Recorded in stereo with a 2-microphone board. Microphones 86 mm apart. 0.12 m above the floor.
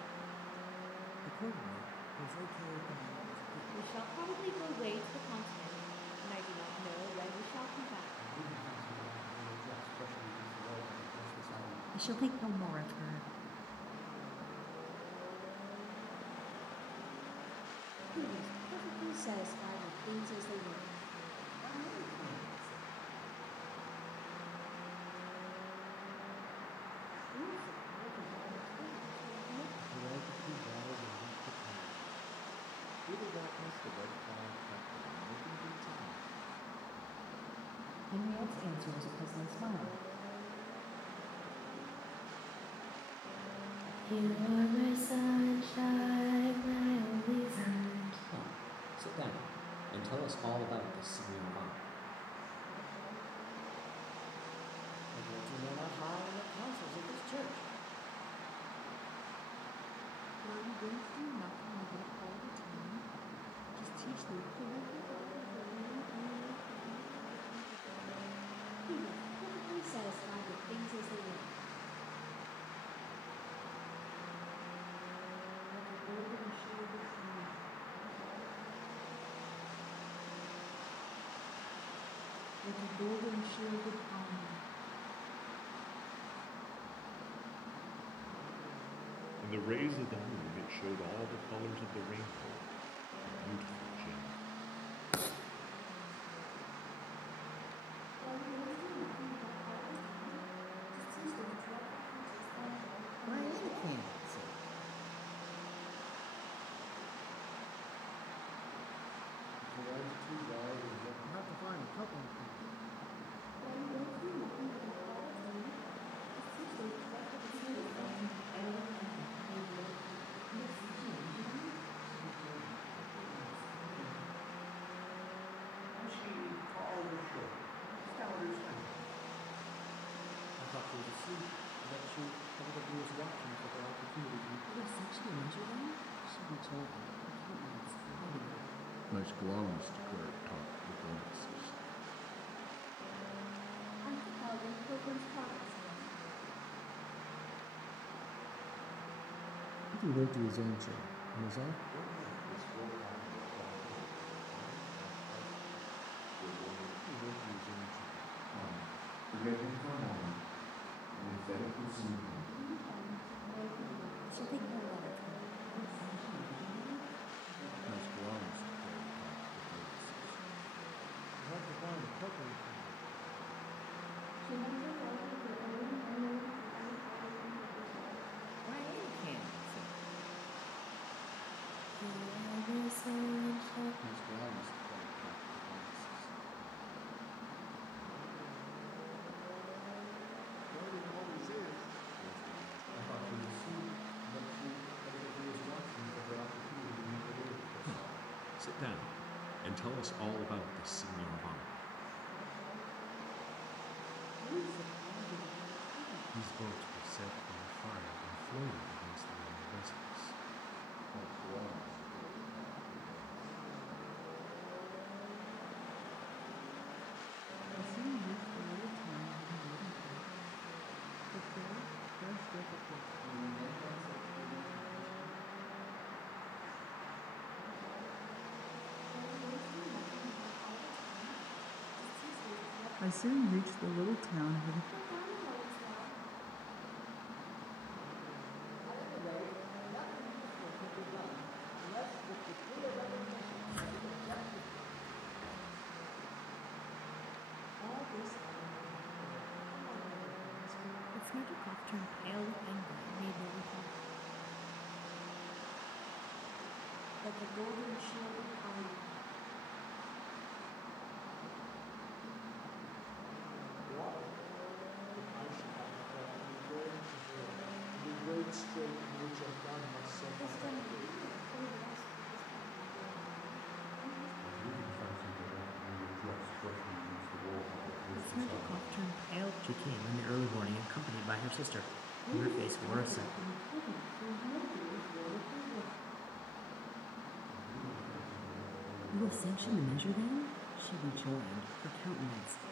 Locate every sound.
1.2 s a man speaking: 40° left (ahead or behind), 1.4 m; by 3.6 s 25° left (ahead or behind), 3.5 m
3.7 s a woman speaking: 20° left (ahead or behind), 3 m
8.2 s a man speaking: 5° right (ahead or behind), 7 m
11.9 s a woman speaking: 15° right (ahead or behind), 1.5 m
18.1 s a woman speaking: 55° right (ahead or behind), 2.5 m
21.6 s a man speaking: 50° left (ahead or behind), 9.5 m
27.3 s a woman speaking: 15° right (ahead or behind), 4 m
29.8 s a man speaking: 10° right (ahead or behind), 3.5 m
33.1 s a man speaking: 50° right (ahead or behind), 3 m
38.1 s a woman speaking: 15° right (ahead or behind), 4 m
43.9 s singing: 10° right (ahead or behind), 4 m
48.3 s a man speaking: 65° right (ahead or behind), 4.5 m
55.1 s a man speaking: 5° left (ahead or behind), 4.5 m
60.4 s a woman speaking: 15° right (ahead or behind), 1.5 m
64.5 s a woman speaking: 25° right (ahead or behind), 1.5 m
68.9 s a woman speaking: 10° right (ahead or behind), 3 m
75.7 s a woman speaking: 65° right (ahead or behind), 3.5 m
82.6 s a woman speaking: 60° left (ahead or behind), 4.5 m
89.4 s a man speaking: 15° right (ahead or behind), 2 m
95.1 s writing: 20° left (ahead or behind), 1.6 m
98.2 s a woman speaking: 65° right (ahead or behind), 8 m
103.3 s a man speaking: 45° right (ahead or behind), 1.7 m
109.6 s a man speaking: 50° right (ahead or behind), 4.5 m
111.2 s a man speaking: 35° left (ahead or behind), 1.3 m
113.6 s a woman speaking: 60° right (ahead or behind), 3.5 m
117.4 s a woman speaking: 5° left (ahead or behind), 7.5 m
120.5 s a woman speaking: 30° right (ahead or behind), 8 m
126.0 s a man speaking: 30° right (ahead or behind), 10 m
130.6 s a man speaking: 20° left (ahead or behind), 3.5 m
134.7 s a woman speaking: 60° left (ahead or behind), 3.5 m
139.1 s a man speaking: 15° right (ahead or behind), 1.1 m
144.0 s a woman speaking: 30° right (ahead or behind), 5.5 m
149.9 s a man speaking: 40° right (ahead or behind), 1.5 m
151.9 s a man speaking: 50° right (ahead or behind), 6.5 m
157.0 s a man speaking: 35° left (ahead or behind), 3.5 m
158.5 s a man speaking: 30° right (ahead or behind), 9 m
162.5 s a woman speaking: 40° right (ahead or behind), 8.5 m
164.3 s a woman speaking: 25° right (ahead or behind), 3 m
165.7 s a woman speaking: 70° right (ahead or behind), 6 m
167.9 s a man speaking: 20° right (ahead or behind), 1.4 m
171.4 s a man speaking: centre (ahead or behind), 2.5 m
174.4 s a woman speaking: 70° right (ahead or behind), 6.5 m
178.7 s a man speaking: 20° left (ahead or behind), 3 m
181.8 s singing: 55° left (ahead or behind), 3.5 m
184.0 s a man speaking: 10° left (ahead or behind), 2.5 m
190.7 s a man speaking: 45° left (ahead or behind), 1.9 m
192.9 s a man speaking: 20° right (ahead or behind), 8 m
197.8 s a man speaking: 5° right (ahead or behind), 1.7 m
204.4 s a woman speaking: 30° right (ahead or behind), 6.5 m
206.3 s a man speaking: 10° right (ahead or behind), 1.6 m
211.1 s a man speaking: 55° right (ahead or behind), 5 m
217.7 s a woman speaking: 30° right (ahead or behind), 1.6 m
223.2 s a man speaking: 60° right (ahead or behind), 8.5 m
229.1 s a woman speaking: 70° right (ahead or behind), 8.5 m
233.0 s a woman speaking: 30° right (ahead or behind), 1.4 m
234.9 s a woman speaking: 75° right (ahead or behind), 7.5 m
238.9 s a man speaking: 55° left (ahead or behind), 4.5 m
243.7 s a cupboard door: 20° right (ahead or behind), 1.4 m
247.8 s a woman speaking: 10° left (ahead or behind), 5.5 m
251.1 s a woman speaking: 20° left (ahead or behind), 1.2 m
257.2 s a woman speaking: 15° right (ahead or behind), 5.5 m
263.9 s a man speaking: 10° right (ahead or behind), 5 m
270.4 s a woman speaking: 35° left (ahead or behind), 7.5 m
274.4 s a man speaking: 35° right (ahead or behind), 7.5 m
278.1 s a woman speaking: 20° right (ahead or behind), 1.1 m
279.6 s a man speaking: 25° right (ahead or behind), 1.6 m
282.3 s a woman speaking: 30° left (ahead or behind), 6.5 m
287.5 s a man speaking: 70° right (ahead or behind), 6 m
289.1 s a woman speaking: 25° left (ahead or behind), 1.4 m